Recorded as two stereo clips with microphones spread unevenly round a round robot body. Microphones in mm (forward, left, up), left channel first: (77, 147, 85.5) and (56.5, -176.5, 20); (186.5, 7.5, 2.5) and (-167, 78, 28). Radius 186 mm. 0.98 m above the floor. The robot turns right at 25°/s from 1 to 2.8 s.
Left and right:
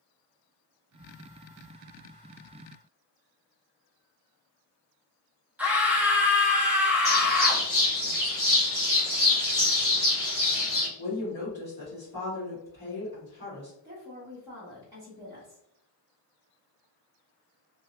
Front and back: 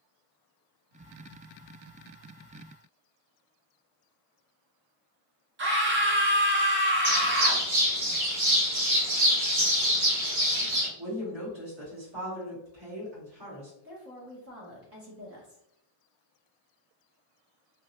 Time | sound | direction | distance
5.6 | a scream | 155° right | 0.6 m
7.0 | a bird | 170° left | 1.2 m
11.0 | a woman speaking | 170° right | 1.7 m
13.8 | a woman speaking | 150° right | 0.8 m